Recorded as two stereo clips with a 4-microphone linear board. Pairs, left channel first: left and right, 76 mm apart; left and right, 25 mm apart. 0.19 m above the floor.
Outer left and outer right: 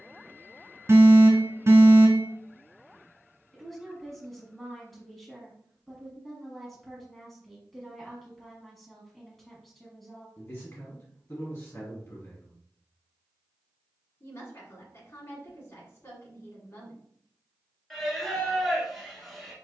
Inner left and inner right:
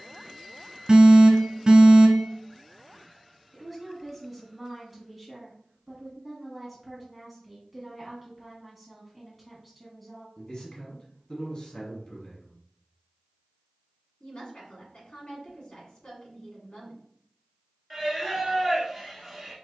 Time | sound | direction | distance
0.9 | an alarm | 35° right (ahead or behind) | 1.3 m
3.5 | a woman speaking | centre (ahead or behind) | 1.3 m
10.4 | a man speaking | 35° left (ahead or behind) | 1.3 m
14.2 | a woman speaking | 40° left (ahead or behind) | 1.8 m
17.9 | singing | centre (ahead or behind) | 1.8 m